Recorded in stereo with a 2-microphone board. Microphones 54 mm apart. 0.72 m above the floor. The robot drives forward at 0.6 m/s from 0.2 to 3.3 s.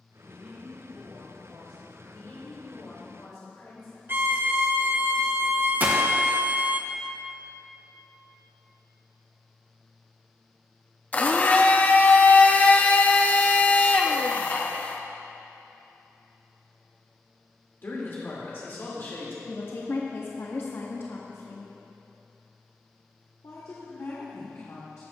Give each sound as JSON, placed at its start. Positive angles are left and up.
{"t": 0.2, "sound": "a woman speaking", "side_deg": -55, "distance_m": 1.9}
{"t": 2.1, "sound": "a woman speaking", "side_deg": 75, "distance_m": 3.0}
{"t": 4.1, "sound": "a violin", "side_deg": -45, "distance_m": 0.5}
{"t": 5.8, "sound": "a gunshot", "side_deg": -35, "distance_m": 1.3}
{"t": 11.1, "sound": "a blender", "side_deg": 25, "distance_m": 0.5}
{"t": 17.8, "sound": "a man speaking", "side_deg": 45, "distance_m": 2.5}
{"t": 19.5, "sound": "a woman speaking", "side_deg": 50, "distance_m": 0.8}
{"t": 23.4, "sound": "a woman speaking", "side_deg": 65, "distance_m": 1.5}